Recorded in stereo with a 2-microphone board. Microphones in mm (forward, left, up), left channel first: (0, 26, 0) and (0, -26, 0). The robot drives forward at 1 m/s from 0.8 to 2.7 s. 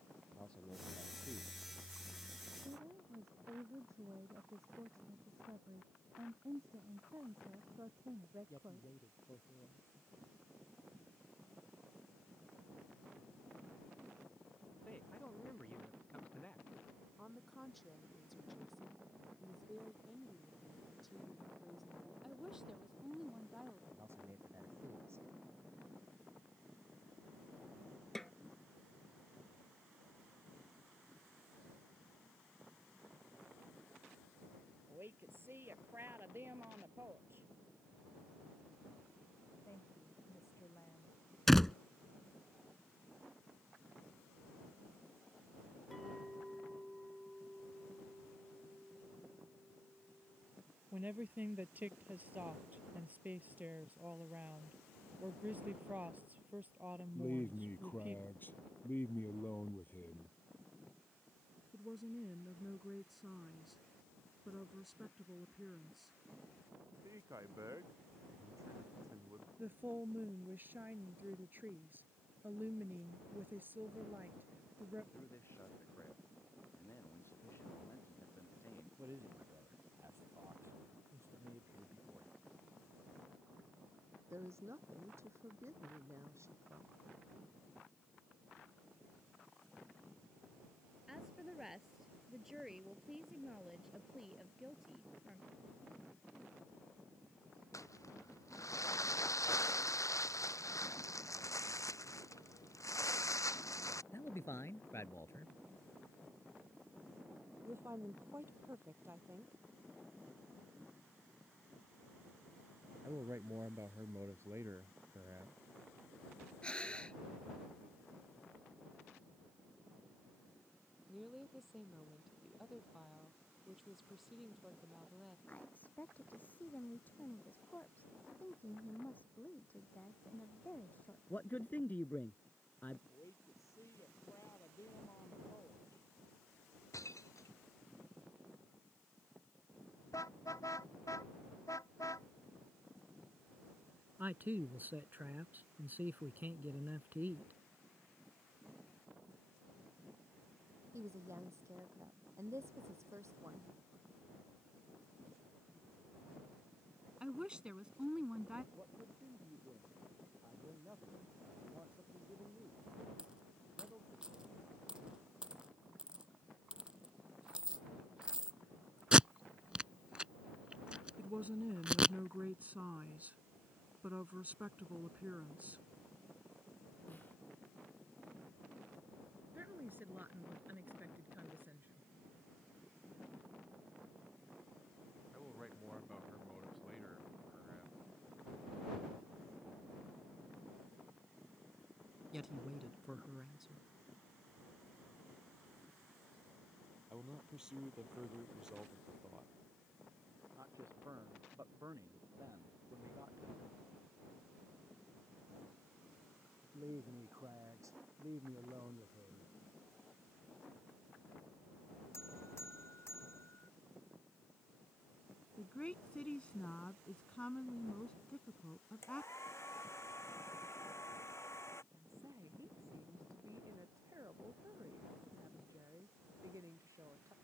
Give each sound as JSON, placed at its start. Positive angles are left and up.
{"t": 0.3, "sound": "a man speaking", "side_deg": 15}
{"t": 2.6, "sound": "a woman speaking", "side_deg": -65}
{"t": 8.5, "sound": "a man speaking", "side_deg": 65}
{"t": 14.8, "sound": "a man speaking", "side_deg": 25}
{"t": 17.2, "sound": "a woman speaking", "side_deg": 5}
{"t": 22.2, "sound": "a woman speaking", "side_deg": -15}
{"t": 23.9, "sound": "a man speaking", "side_deg": -50}
{"t": 28.1, "sound": "a snare drum", "side_deg": 10}
{"t": 34.9, "sound": "a woman speaking", "side_deg": -45}
{"t": 39.6, "sound": "a woman speaking", "side_deg": 55}
{"t": 41.5, "sound": "a door slam", "side_deg": 5}
{"t": 45.9, "sound": "a clink", "side_deg": 5}
{"t": 50.9, "sound": "a woman speaking", "side_deg": -30}
{"t": 57.1, "sound": "a man speaking", "side_deg": 35}
{"t": 61.7, "sound": "a woman speaking", "side_deg": 0}
{"t": 67.0, "sound": "a man speaking", "side_deg": -80}
{"t": 69.6, "sound": "a woman speaking", "side_deg": -40}
{"t": 75.1, "sound": "a man speaking", "side_deg": 55}
{"t": 79.0, "sound": "a man speaking", "side_deg": -55}
{"t": 84.3, "sound": "a woman speaking", "side_deg": -55}
{"t": 91.1, "sound": "a woman speaking", "side_deg": -5}
{"t": 97.7, "sound": "crumpling", "side_deg": 80}
{"t": 104.1, "sound": "a man speaking", "side_deg": 55}
{"t": 107.6, "sound": "a woman speaking", "side_deg": -55}
{"t": 113.0, "sound": "a man speaking", "side_deg": -60}
{"t": 116.6, "sound": "breathing", "side_deg": 20}
{"t": 121.1, "sound": "a woman speaking", "side_deg": 0}
{"t": 125.5, "sound": "a woman speaking", "side_deg": 30}
{"t": 131.3, "sound": "a man speaking", "side_deg": 35}
{"t": 133.1, "sound": "a woman speaking", "side_deg": 70}
{"t": 136.9, "sound": "breaking glass", "side_deg": 80}
{"t": 140.1, "sound": "a car horn", "side_deg": 85}
{"t": 144.2, "sound": "a man speaking", "side_deg": -35}
{"t": 150.9, "sound": "a woman speaking", "side_deg": -65}
{"t": 157.2, "sound": "a woman speaking", "side_deg": -20}
{"t": 158.7, "sound": "a man speaking", "side_deg": -25}
{"t": 163.2, "sound": "a dropped coin", "side_deg": -15}
{"t": 169.1, "sound": "tape being pulled", "side_deg": -20}
{"t": 171.2, "sound": "a woman speaking", "side_deg": -30}
{"t": 177.1, "sound": "a snare drum", "side_deg": 35}
{"t": 179.6, "sound": "a woman speaking", "side_deg": -40}
{"t": 185.3, "sound": "a man speaking", "side_deg": 0}
{"t": 192.3, "sound": "a man speaking", "side_deg": -5}
{"t": 197.1, "sound": "a man speaking", "side_deg": -15}
{"t": 200.6, "sound": "a man speaking", "side_deg": -75}
{"t": 206.7, "sound": "a man speaking", "side_deg": -75}
{"t": 212.1, "sound": "a buzzer", "side_deg": 55}
{"t": 215.6, "sound": "a woman speaking", "side_deg": 20}
{"t": 219.0, "sound": "a hair dryer", "side_deg": 60}
{"t": 221.9, "sound": "a woman speaking", "side_deg": -85}